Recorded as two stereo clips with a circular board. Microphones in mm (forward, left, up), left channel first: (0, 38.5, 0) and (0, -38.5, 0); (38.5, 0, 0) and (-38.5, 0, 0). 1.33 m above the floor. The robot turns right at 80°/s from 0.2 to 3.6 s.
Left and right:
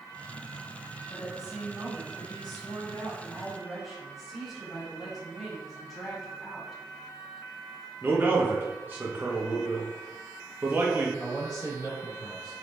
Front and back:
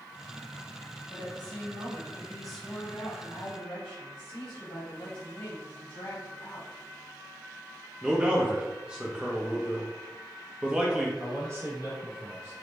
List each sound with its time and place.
1.1 s a woman speaking: 160° left, 1.5 m; by 6.8 s straight ahead, 1.5 m
8.0 s a man speaking: 120° right, 0.5 m
11.2 s a man speaking: 135° right, 1.7 m